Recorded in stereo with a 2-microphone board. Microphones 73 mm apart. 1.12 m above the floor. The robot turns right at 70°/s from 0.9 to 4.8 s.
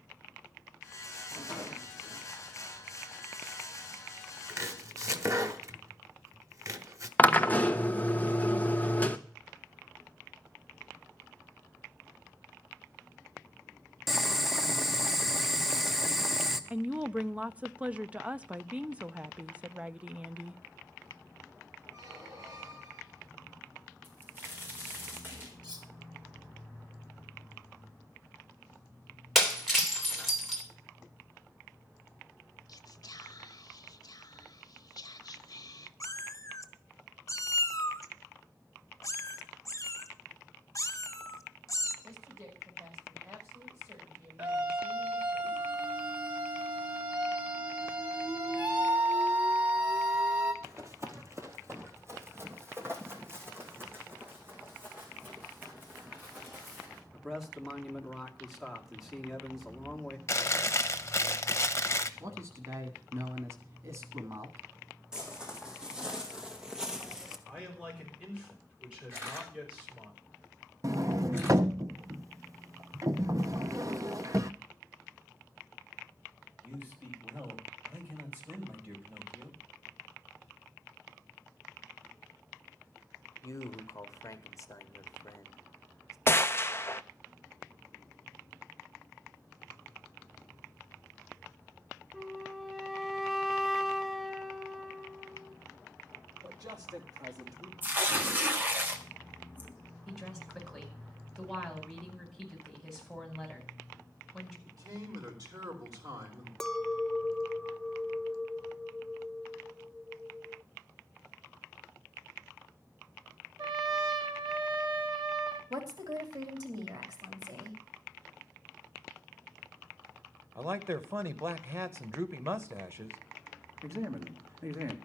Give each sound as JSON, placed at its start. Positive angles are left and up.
{"t": 1.3, "sound": "a rattle", "azimuth_deg": 100, "distance_m": 10.0}
{"t": 4.5, "sound": "chopping", "side_deg": -40, "distance_m": 1.1}
{"t": 7.2, "sound": "a drill", "side_deg": 25, "distance_m": 0.7}
{"t": 14.1, "sound": "boiling", "side_deg": -5, "distance_m": 0.8}
{"t": 16.7, "sound": "a woman speaking", "side_deg": -20, "distance_m": 0.5}
{"t": 21.9, "sound": "a squeak", "side_deg": -50, "distance_m": 4.0}
{"t": 24.0, "sound": "a crack", "side_deg": -30, "distance_m": 4.5}
{"t": 25.6, "sound": "cutlery clinking", "side_deg": -70, "distance_m": 1.7}
{"t": 29.4, "sound": "breaking glass", "side_deg": 0, "distance_m": 3.0}
{"t": 32.7, "sound": "whispering", "side_deg": 65, "distance_m": 0.8}
{"t": 36.0, "sound": "a cat meowing", "side_deg": 50, "distance_m": 1.4}
{"t": 42.0, "sound": "a woman speaking", "side_deg": -40, "distance_m": 5.0}
{"t": 44.4, "sound": "a scream", "side_deg": -60, "distance_m": 1.0}
{"t": 50.6, "sound": "running footsteps", "side_deg": -40, "distance_m": 1.4}
{"t": 57.1, "sound": "a man speaking", "side_deg": 0, "distance_m": 2.0}
{"t": 60.3, "sound": "chewing", "side_deg": 45, "distance_m": 0.8}
{"t": 62.2, "sound": "a man speaking", "side_deg": -60, "distance_m": 1.6}
{"t": 65.1, "sound": "footsteps", "side_deg": -10, "distance_m": 3.0}
{"t": 67.5, "sound": "a man speaking", "side_deg": -15, "distance_m": 5.0}
{"t": 69.1, "sound": "a camera shutter", "side_deg": -35, "distance_m": 9.0}
{"t": 70.8, "sound": "a sliding door", "side_deg": -50, "distance_m": 0.6}
{"t": 76.6, "sound": "a man speaking", "side_deg": -25, "distance_m": 4.5}
{"t": 83.4, "sound": "a man speaking", "side_deg": 50, "distance_m": 1.1}
{"t": 86.3, "sound": "a gunshot", "side_deg": 35, "distance_m": 0.6}
{"t": 92.1, "sound": "a flute", "side_deg": 0, "distance_m": 0.6}
{"t": 96.4, "sound": "a man speaking", "side_deg": -60, "distance_m": 3.0}
{"t": 97.8, "sound": "tearing paper", "side_deg": -25, "distance_m": 1.6}
{"t": 100.1, "sound": "a woman speaking", "side_deg": -5, "distance_m": 5.0}
{"t": 104.7, "sound": "a man speaking", "side_deg": -60, "distance_m": 5.0}
{"t": 106.6, "sound": "a clink", "side_deg": 5, "distance_m": 0.5}
{"t": 113.6, "sound": "a trumpet", "side_deg": -80, "distance_m": 1.7}
{"t": 115.7, "sound": "a woman speaking", "side_deg": -75, "distance_m": 3.0}
{"t": 120.5, "sound": "a man speaking", "side_deg": -40, "distance_m": 0.9}
{"t": 123.8, "sound": "a man speaking", "side_deg": -40, "distance_m": 1.8}